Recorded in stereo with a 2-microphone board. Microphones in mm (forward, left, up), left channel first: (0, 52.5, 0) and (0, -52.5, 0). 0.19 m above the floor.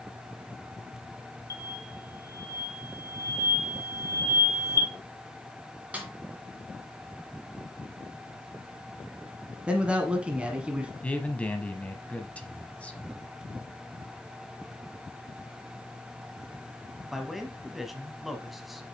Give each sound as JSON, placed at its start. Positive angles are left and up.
{"t": 1.5, "sound": "an explosion", "side_deg": 25, "distance_m": 0.9}
{"t": 5.9, "sound": "a snare drum", "side_deg": -15, "distance_m": 2.0}
{"t": 9.7, "sound": "a man speaking", "side_deg": -10, "distance_m": 1.3}
{"t": 11.0, "sound": "a man speaking", "side_deg": 15, "distance_m": 1.0}
{"t": 17.1, "sound": "a man speaking", "side_deg": 0, "distance_m": 1.1}